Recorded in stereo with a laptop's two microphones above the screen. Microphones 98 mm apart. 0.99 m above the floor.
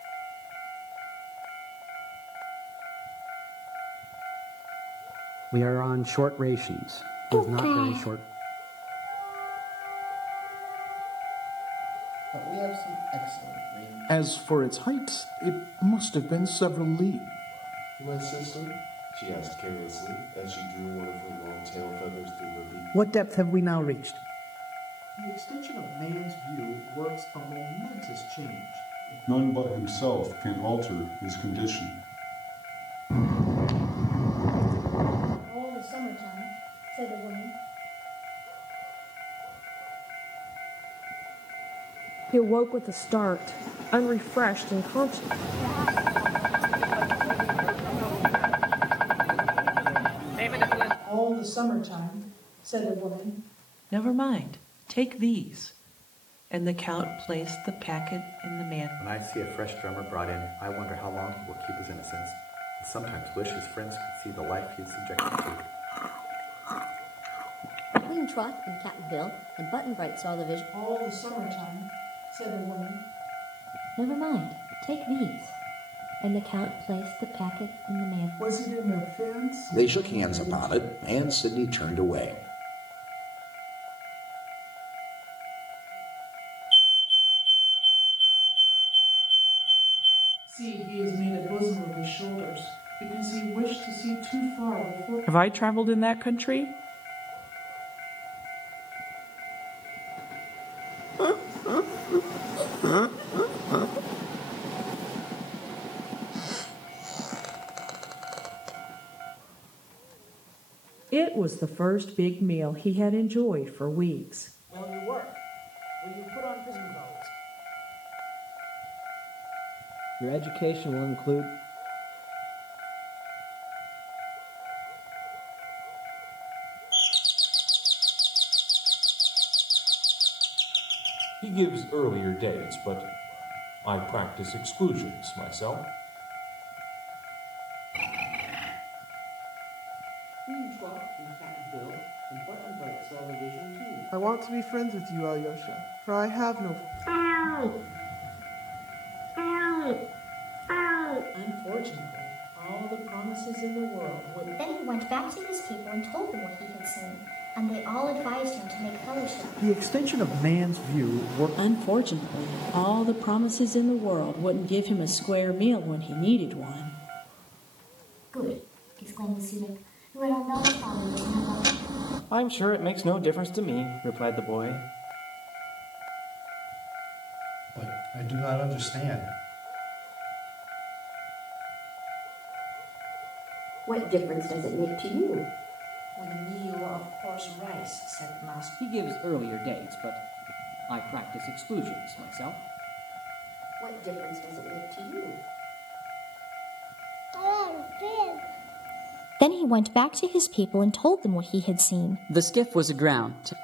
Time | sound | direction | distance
5.5 | a man speaking | 35° right (ahead or behind) | 0.5 m
7.3 | a child speaking | 70° left (ahead or behind) | 1.0 m
9.0 | a flute | 45° right (ahead or behind) | 6.5 m
12.3 | a man speaking | 60° right (ahead or behind) | 5 m
14.1 | a man speaking | 50° left (ahead or behind) | 1.1 m
18.0 | a man speaking | 80° left | 3.5 m
22.9 | a man speaking | 30° left (ahead or behind) | 1.1 m
25.2 | a man speaking | 35° left (ahead or behind) | 7 m
29.3 | a man speaking | 35° left (ahead or behind) | 5.5 m
33.1 | snoring | 35° left (ahead or behind) | 1.9 m
35.5 | a woman speaking | 55° right (ahead or behind) | 4 m
42.3 | a woman speaking | 25° left (ahead or behind) | 0.5 m
45.3 | tapping | centre (ahead or behind) | 1.0 m
51.1 | a woman speaking | 45° right (ahead or behind) | 6 m
53.9 | a woman speaking | 10° left (ahead or behind) | 1.1 m
59.0 | a man speaking | 20° left (ahead or behind) | 2.5 m
65.2 | chewing | 20° left (ahead or behind) | 1.3 m
68.1 | a woman speaking | 45° left (ahead or behind) | 1.3 m
70.7 | a woman speaking | 70° right (ahead or behind) | 8.5 m
74.0 | a woman speaking | 50° right (ahead or behind) | 1.3 m
78.4 | a woman speaking | 25° right (ahead or behind) | 7 m
79.7 | a man speaking | 75° left (ahead or behind) | 2.5 m
86.7 | a fire alarm | 5° right (ahead or behind) | 2 m
90.5 | a woman speaking | 20° right (ahead or behind) | 9.5 m
95.3 | a woman speaking | 20° left (ahead or behind) | 0.8 m
101.2 | laughter | 50° left (ahead or behind) | 0.7 m
106.3 | a squeak | 5° right (ahead or behind) | 3.5 m
111.1 | a woman speaking | 25° right (ahead or behind) | 1.2 m
114.7 | a woman speaking | 50° left (ahead or behind) | 4 m
120.2 | a man speaking | 60° left (ahead or behind) | 0.8 m
126.9 | a doorbell | 40° left (ahead or behind) | 1.0 m
131.4 | a man speaking | 70° left (ahead or behind) | 3 m
137.9 | a bird | 15° right (ahead or behind) | 5.5 m
140.5 | a woman speaking | 65° right (ahead or behind) | 4 m
144.1 | a woman speaking | 35° right (ahead or behind) | 1.2 m
146.9 | a cat meowing | 5° right (ahead or behind) | 1.9 m
151.3 | a woman speaking | 60° right (ahead or behind) | 4 m
154.6 | a woman speaking | 15° right (ahead or behind) | 4.5 m
159.6 | a man speaking | 25° right (ahead or behind) | 1.0 m
161.6 | a woman speaking | 75° left (ahead or behind) | 1.6 m
168.3 | a woman speaking | 5° left (ahead or behind) | 8 m
170.6 | ticking | 45° right (ahead or behind) | 1.5 m
172.3 | a man speaking | 65° left (ahead or behind) | 1.5 m
177.8 | a man speaking | 5° right (ahead or behind) | 5.5 m
183.9 | a woman speaking | 25° left (ahead or behind) | 4 m
186.2 | a woman speaking | 5° right (ahead or behind) | 5.5 m
188.8 | a man speaking | 70° right (ahead or behind) | 1.6 m
193.8 | a woman speaking | 30° right (ahead or behind) | 4.5 m
197.3 | a child speaking | 80° right | 1.5 m
199.4 | a woman speaking | 65° left (ahead or behind) | 0.5 m
202.3 | a man speaking | 40° right (ahead or behind) | 0.6 m